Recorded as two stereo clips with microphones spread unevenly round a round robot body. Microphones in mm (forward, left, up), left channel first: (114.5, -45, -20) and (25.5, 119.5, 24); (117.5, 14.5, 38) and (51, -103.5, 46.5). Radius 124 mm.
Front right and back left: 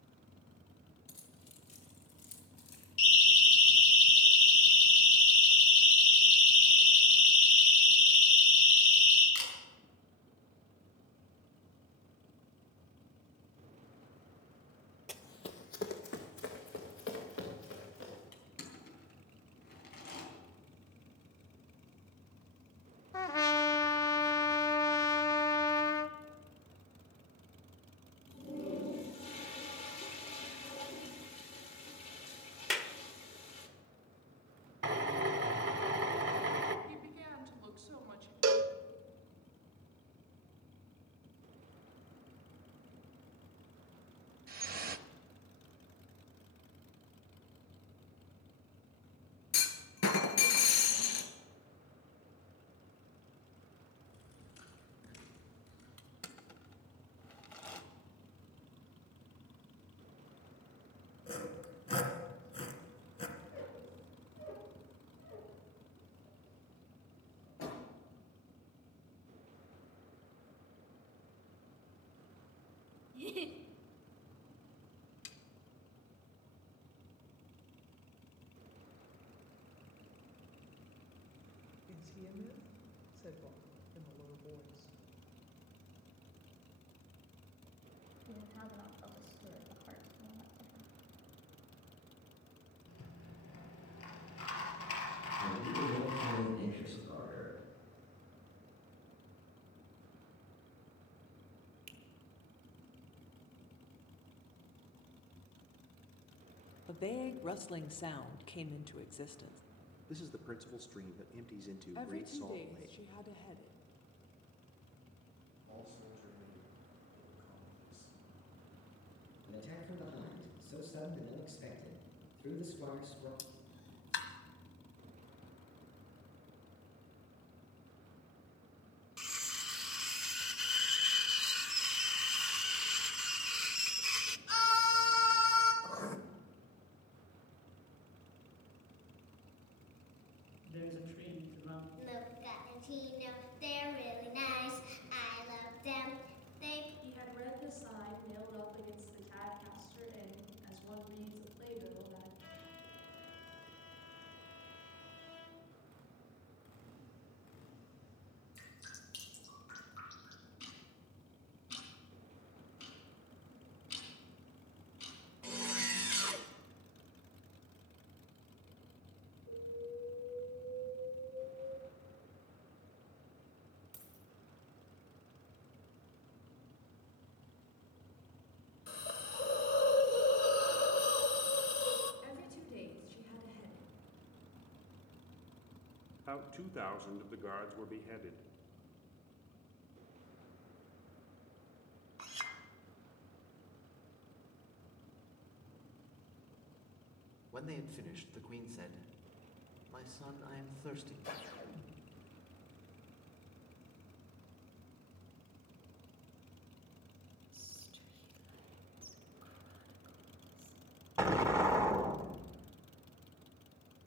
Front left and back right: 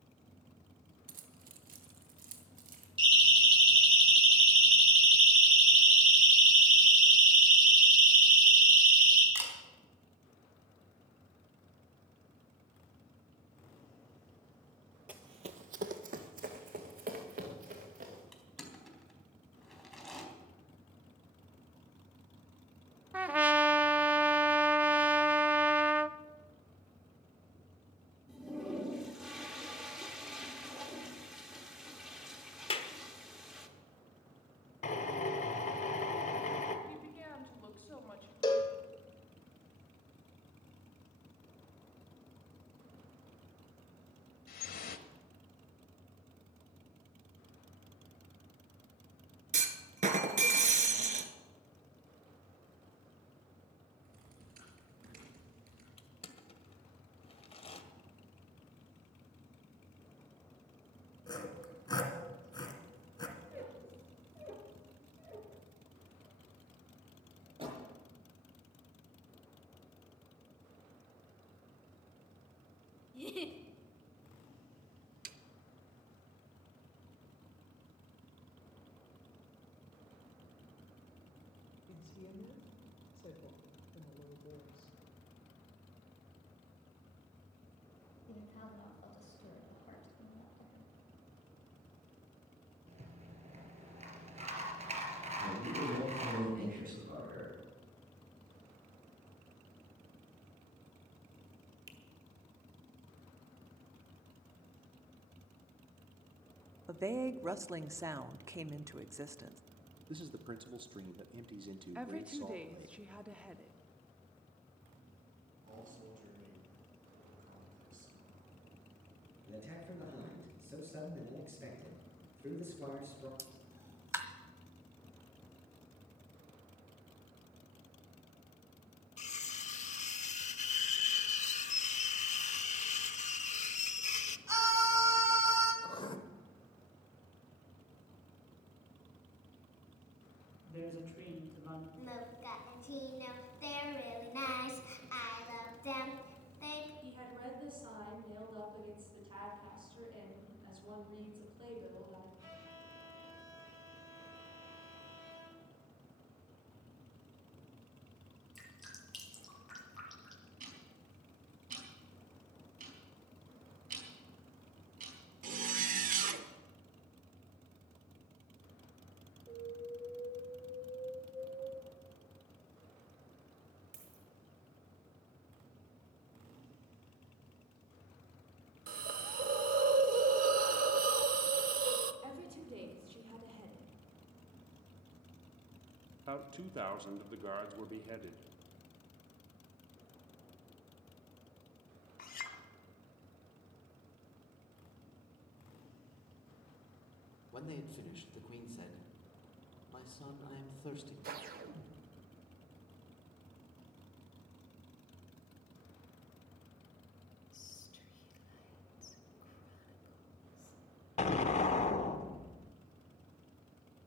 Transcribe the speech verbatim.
Is he in there? Said Bob in a low voice. He didn't have enough of a spirit of heart to know that to him. And people don't feel anxious about her. A vague rustling sound came into existence. This is the principal stream that empties into Every Great two Salt days Lake. She had to head it. All soldier An attack from behind, so sudden and unexpected, through the squire's sprawl. There's a tree in the mountain. Look at the Tino, they're really nice. I love them. They. He had read the sign nailed up against the Tadcaster Inn, as one reads a playbill that. About two thousand of the guards were beheaded. When they had finished, the queen said, "My son, I am thirsty."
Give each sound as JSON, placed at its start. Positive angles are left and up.
{"t": 1.1, "sound": "keys jangling", "azimuth_deg": -130, "distance_m": 1.1}
{"t": 3.0, "sound": "a siren", "azimuth_deg": -70, "distance_m": 9.0}
{"t": 9.3, "sound": "a camera shutter", "azimuth_deg": -45, "distance_m": 4.0}
{"t": 15.1, "sound": "running footsteps", "azimuth_deg": 175, "distance_m": 0.5}
{"t": 18.3, "sound": "crushing", "azimuth_deg": -30, "distance_m": 4.0}
{"t": 23.1, "sound": "a trumpet", "azimuth_deg": -40, "distance_m": 0.6}
{"t": 28.3, "sound": "a toilet flushing", "azimuth_deg": -30, "distance_m": 2.0}
{"t": 32.7, "sound": "a clap", "azimuth_deg": 20, "distance_m": 1.3}
{"t": 34.8, "sound": "a drill", "azimuth_deg": 90, "distance_m": 1.3}
{"t": 36.9, "sound": "a woman speaking", "azimuth_deg": 130, "distance_m": 1.3}
{"t": 38.4, "sound": "a cowbell", "azimuth_deg": 130, "distance_m": 0.6}
{"t": 44.5, "sound": "dripping", "azimuth_deg": 75, "distance_m": 0.8}
{"t": 49.5, "sound": "a clunk", "azimuth_deg": -95, "distance_m": 1.4}
{"t": 54.0, "sound": "typing on a keyboard", "azimuth_deg": -110, "distance_m": 4.5}
{"t": 56.0, "sound": "crushing", "azimuth_deg": 20, "distance_m": 1.7}
{"t": 61.3, "sound": "sawing", "azimuth_deg": 0, "distance_m": 2.5}
{"t": 63.4, "sound": "a squeak", "azimuth_deg": -45, "distance_m": 5.0}
{"t": 67.6, "sound": "a door slam", "azimuth_deg": -75, "distance_m": 7.0}
{"t": 73.1, "sound": "a giggle", "azimuth_deg": 135, "distance_m": 1.0}
{"t": 75.2, "sound": "a snare drum", "azimuth_deg": -110, "distance_m": 0.6}
{"t": 81.9, "sound": "a woman speaking", "azimuth_deg": 20, "distance_m": 1.7}
{"t": 88.3, "sound": "a woman speaking", "azimuth_deg": 30, "distance_m": 2.5}
{"t": 92.9, "sound": "a rattle", "azimuth_deg": -85, "distance_m": 3.0}
{"t": 95.4, "sound": "a man speaking", "azimuth_deg": -115, "distance_m": 7.0}
{"t": 101.9, "sound": "a finger snap", "azimuth_deg": 175, "distance_m": 0.9}
{"t": 106.9, "sound": "a woman speaking", "azimuth_deg": -55, "distance_m": 0.7}
{"t": 110.1, "sound": "a man speaking", "azimuth_deg": -125, "distance_m": 0.7}
{"t": 112.0, "sound": "a woman speaking", "azimuth_deg": -35, "distance_m": 0.8}
{"t": 115.7, "sound": "a man speaking", "azimuth_deg": -105, "distance_m": 5.0}
{"t": 119.4, "sound": "a man speaking", "azimuth_deg": -50, "distance_m": 9.0}
{"t": 123.4, "sound": "a pop", "azimuth_deg": -50, "distance_m": 1.6}
{"t": 129.2, "sound": "cutlery clinking", "azimuth_deg": 25, "distance_m": 0.7}
{"t": 134.5, "sound": "a scream", "azimuth_deg": -50, "distance_m": 5.5}
{"t": 135.8, "sound": "writing", "azimuth_deg": 10, "distance_m": 1.4}
{"t": 140.6, "sound": "a woman speaking", "azimuth_deg": -50, "distance_m": 6.0}
{"t": 142.0, "sound": "singing", "azimuth_deg": -10, "distance_m": 3.0}
{"t": 147.0, "sound": "a woman speaking", "azimuth_deg": -70, "distance_m": 6.0}
{"t": 152.4, "sound": "a violin", "azimuth_deg": -55, "distance_m": 7.5}
{"t": 158.6, "sound": "dripping", "azimuth_deg": -30, "distance_m": 7.0}
{"t": 160.6, "sound": "ticking", "azimuth_deg": -110, "distance_m": 4.5}
{"t": 165.4, "sound": "a zipper", "azimuth_deg": -155, "distance_m": 0.6}
{"t": 169.5, "sound": "an alarm", "azimuth_deg": -40, "distance_m": 9.0}
{"t": 173.9, "sound": "a dropped coin", "azimuth_deg": -160, "distance_m": 1.8}
{"t": 178.9, "sound": "a hiss", "azimuth_deg": -110, "distance_m": 0.8}
{"t": 182.2, "sound": "a woman speaking", "azimuth_deg": -75, "distance_m": 2.0}
{"t": 186.3, "sound": "a man speaking", "azimuth_deg": -150, "distance_m": 0.8}
{"t": 192.2, "sound": "a clink", "azimuth_deg": 60, "distance_m": 2.0}
{"t": 197.5, "sound": "a man speaking", "azimuth_deg": 25, "distance_m": 1.8}
{"t": 201.2, "sound": "a whoosh", "azimuth_deg": -120, "distance_m": 0.6}
{"t": 207.5, "sound": "whispering", "azimuth_deg": 55, "distance_m": 2.0}
{"t": 211.2, "sound": "an explosion", "azimuth_deg": 40, "distance_m": 1.0}